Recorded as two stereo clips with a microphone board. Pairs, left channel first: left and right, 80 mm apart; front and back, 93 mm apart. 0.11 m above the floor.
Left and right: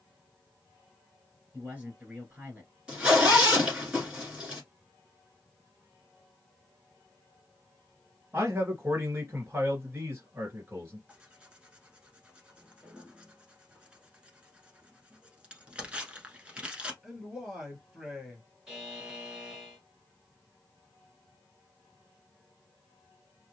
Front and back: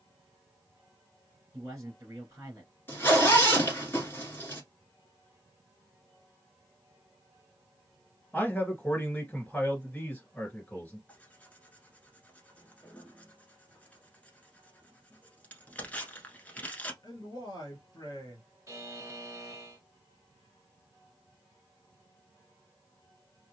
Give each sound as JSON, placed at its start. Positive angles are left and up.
{"t": 1.5, "sound": "a man speaking", "azimuth_deg": -150, "distance_m": 2.0}
{"t": 2.9, "sound": "a zipper", "azimuth_deg": -25, "distance_m": 1.7}
{"t": 8.3, "sound": "a man speaking", "azimuth_deg": -55, "distance_m": 1.6}
{"t": 11.1, "sound": "tearing paper", "azimuth_deg": -40, "distance_m": 1.0}
{"t": 17.0, "sound": "a man speaking", "azimuth_deg": -5, "distance_m": 2.0}
{"t": 18.7, "sound": "a buzzer", "azimuth_deg": -170, "distance_m": 1.3}